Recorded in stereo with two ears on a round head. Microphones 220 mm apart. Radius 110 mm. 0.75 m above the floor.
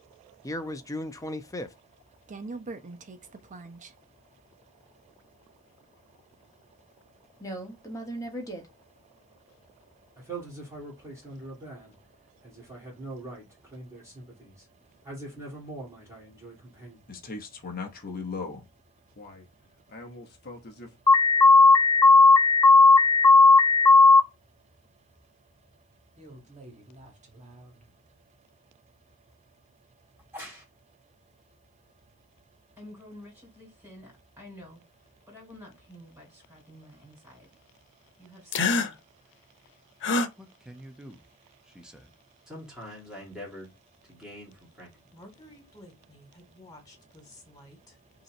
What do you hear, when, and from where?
0.4 s a man speaking: 15° left (ahead or behind), 0.5 m
2.3 s a woman speaking: 30° right (ahead or behind), 0.7 m
7.4 s a woman speaking: 15° left (ahead or behind), 1.3 m
10.2 s a man speaking: 10° right (ahead or behind), 2 m
17.1 s a man speaking: 35° left (ahead or behind), 0.8 m
19.1 s a man speaking: 45° left (ahead or behind), 0.9 m
21.1 s an alarm: 15° left (ahead or behind), 0.7 m
26.2 s a woman speaking: 30° right (ahead or behind), 1.8 m
30.2 s a crack: 10° right (ahead or behind), 2 m
32.8 s a woman speaking: 10° right (ahead or behind), 3 m
38.5 s a gasp: 50° left (ahead or behind), 0.6 m
40.4 s a man speaking: 5° right (ahead or behind), 0.7 m
42.5 s a man speaking: 5° right (ahead or behind), 1.8 m
45.1 s a woman speaking: 15° left (ahead or behind), 1.9 m